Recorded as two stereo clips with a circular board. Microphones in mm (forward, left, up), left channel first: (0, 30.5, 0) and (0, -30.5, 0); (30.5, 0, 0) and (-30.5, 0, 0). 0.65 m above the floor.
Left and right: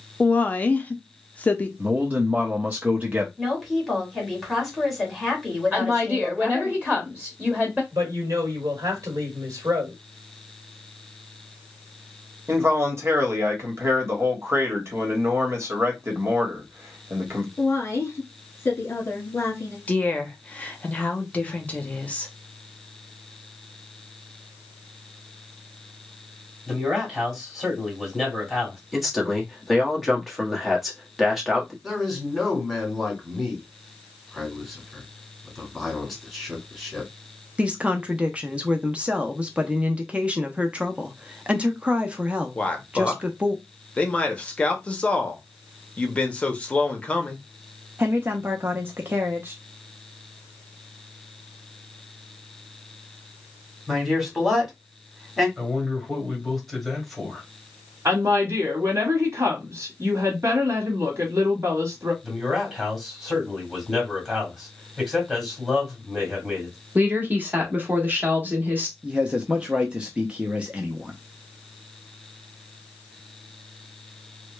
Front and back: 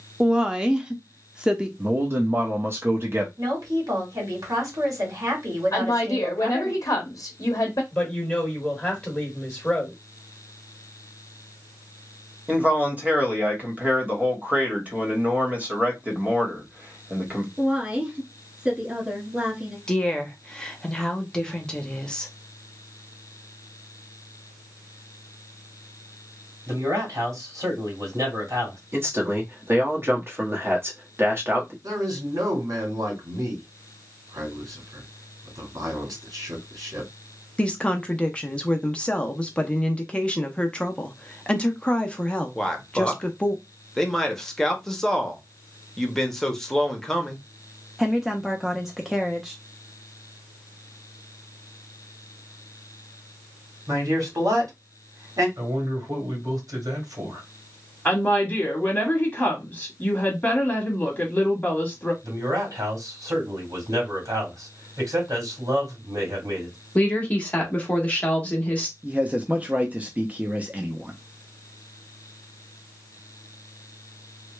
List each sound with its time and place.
0.2 s a woman speaking: 115° left, 0.6 m
1.8 s a man speaking: 145° right, 0.8 m
3.4 s a woman speaking: 175° right, 2 m
5.7 s a woman speaking: 15° right, 1.1 m
7.9 s a woman speaking: 80° right, 1.4 m
12.5 s a man speaking: 120° right, 1.3 m
17.6 s a woman speaking: 115° left, 1.6 m
19.9 s a woman speaking: 65° left, 0.8 m
26.7 s a man speaking: 175° left, 2 m
28.9 s a man speaking: 175° right, 1.2 m
31.8 s a man speaking: straight behind, 2 m
37.6 s a woman speaking: 45° right, 0.6 m
42.5 s a man speaking: 75° left, 0.8 m
48.0 s a woman speaking: 95° right, 0.6 m
53.9 s a man speaking: 175° right, 2 m
55.6 s a man speaking: straight behind, 1.9 m
58.0 s a woman speaking: 65° right, 1.5 m
62.2 s a man speaking: straight behind, 2 m
67.0 s a woman speaking: 50° right, 1.2 m
69.0 s a man speaking: 140° right, 0.6 m